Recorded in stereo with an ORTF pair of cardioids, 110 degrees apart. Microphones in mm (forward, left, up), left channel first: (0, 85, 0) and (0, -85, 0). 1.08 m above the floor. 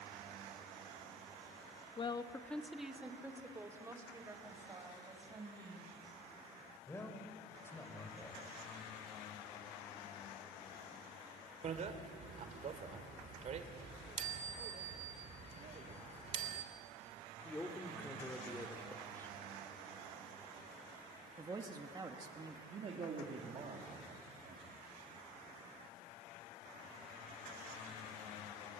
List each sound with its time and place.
2.0 s a woman speaking: 35° left, 1.3 m; by 6.2 s 30° right, 7 m
6.9 s a man speaking: 15° left, 5.5 m
11.6 s a bicycle bell: 45° right, 2.5 m
17.4 s a man speaking: 10° left, 2.5 m
21.4 s a man speaking: 25° right, 1.7 m
22.7 s a man speaking: 45° right, 2.5 m